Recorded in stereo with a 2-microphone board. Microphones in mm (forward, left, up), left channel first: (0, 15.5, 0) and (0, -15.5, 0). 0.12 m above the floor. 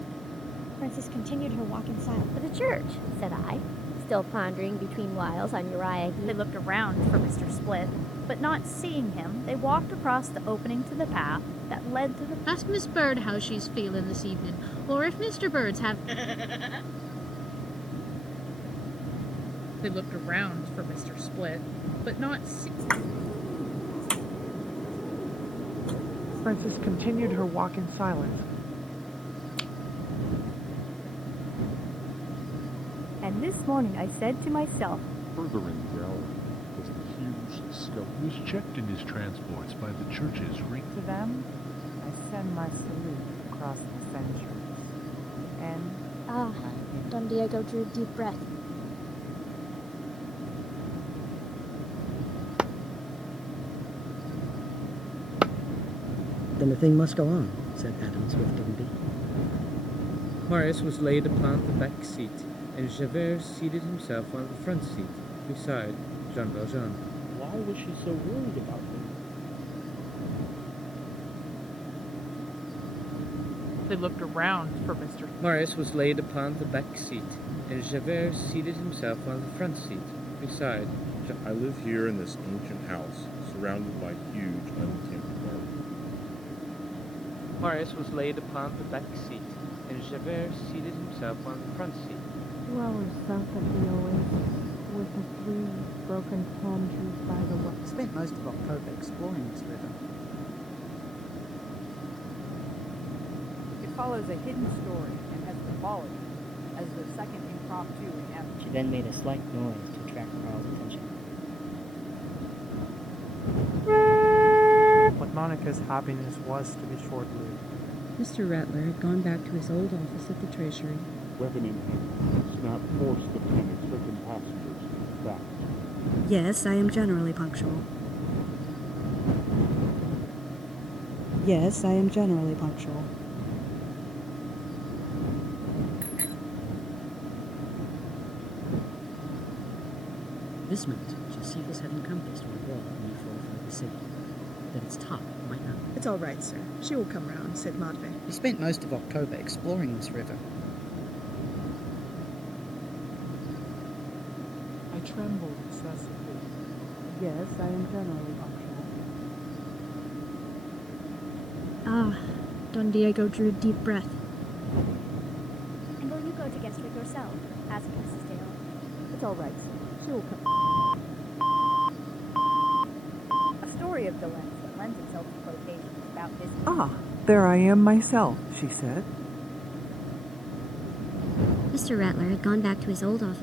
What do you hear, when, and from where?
0.8 s a woman speaking: 25° left (ahead or behind)
2.4 s a woman speaking: 20° right (ahead or behind)
6.3 s a woman speaking: 10° right (ahead or behind)
12.5 s a woman speaking: 30° left (ahead or behind)
16.1 s laughter: 10° left (ahead or behind)
19.8 s a woman speaking: 30° right (ahead or behind)
22.8 s a pop: 25° left (ahead or behind)
26.4 s a woman speaking: 80° right
29.6 s a finger snap: 25° left (ahead or behind)
33.2 s a woman speaking: 70° right (ahead or behind)
35.4 s a man speaking: 25° right (ahead or behind)
38.2 s a man speaking: 25° left (ahead or behind)
40.9 s a woman speaking: 50° right (ahead or behind)
46.3 s a woman speaking: 15° left (ahead or behind)
52.6 s chopping: 35° right (ahead or behind)
56.6 s a man speaking: 35° right (ahead or behind)
60.5 s a man speaking: centre (ahead or behind)
67.3 s a woman speaking: 55° right (ahead or behind)
73.9 s a woman speaking: 35° right (ahead or behind)
75.4 s a man speaking: 50° right (ahead or behind)
81.4 s a man speaking: 10° right (ahead or behind)
87.6 s a man speaking: 25° left (ahead or behind)
92.6 s a woman speaking: 50° right (ahead or behind)
97.8 s a man speaking: 20° right (ahead or behind)
103.8 s a woman speaking: 70° right (ahead or behind)
108.6 s a man speaking: 55° right (ahead or behind)
113.9 s a flute: 80° right
115.2 s a man speaking: 30° right (ahead or behind)
118.2 s a woman speaking: 20° left (ahead or behind)
121.4 s a man speaking: 65° right (ahead or behind)
126.2 s a woman speaking: 15° right (ahead or behind)
131.4 s a woman speaking: 10° left (ahead or behind)
136.0 s a bicycle bell: 75° right (ahead or behind)
140.7 s a man speaking: 25° left (ahead or behind)
146.0 s a woman speaking: 25° right (ahead or behind)
148.3 s a man speaking: centre (ahead or behind)
154.9 s a woman speaking: 35° right (ahead or behind)
157.1 s a woman speaking: 40° right (ahead or behind)
161.8 s a woman speaking: 5° right (ahead or behind)
166.0 s a woman speaking: 25° left (ahead or behind)
169.1 s a woman speaking: 75° right (ahead or behind)
170.5 s an alarm: 15° right (ahead or behind)
173.6 s a woman speaking: 75° right (ahead or behind)
176.7 s a woman speaking: 80° right
181.7 s a woman speaking: 5° right (ahead or behind)